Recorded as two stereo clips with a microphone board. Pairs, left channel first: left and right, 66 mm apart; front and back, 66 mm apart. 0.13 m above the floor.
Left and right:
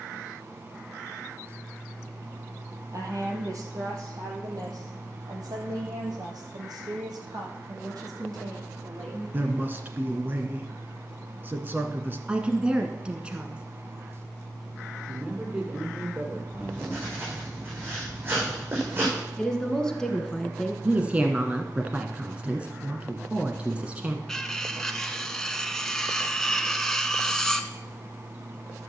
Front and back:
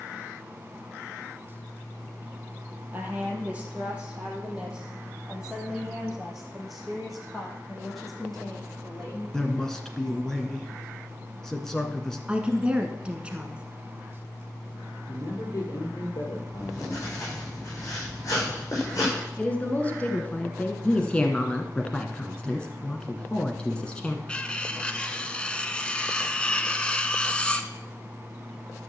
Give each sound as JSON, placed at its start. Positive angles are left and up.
{"t": 2.9, "sound": "a woman speaking", "azimuth_deg": -120, "distance_m": 3.0}
{"t": 9.3, "sound": "a man speaking", "azimuth_deg": -75, "distance_m": 1.6}
{"t": 12.3, "sound": "a woman speaking", "azimuth_deg": -135, "distance_m": 1.1}
{"t": 15.1, "sound": "a man speaking", "azimuth_deg": -25, "distance_m": 3.5}
{"t": 16.5, "sound": "writing", "azimuth_deg": -40, "distance_m": 7.5}
{"t": 19.4, "sound": "a woman speaking", "azimuth_deg": 25, "distance_m": 1.5}
{"t": 20.8, "sound": "a woman speaking", "azimuth_deg": -50, "distance_m": 1.1}
{"t": 24.3, "sound": "cutlery clinking", "azimuth_deg": 30, "distance_m": 0.8}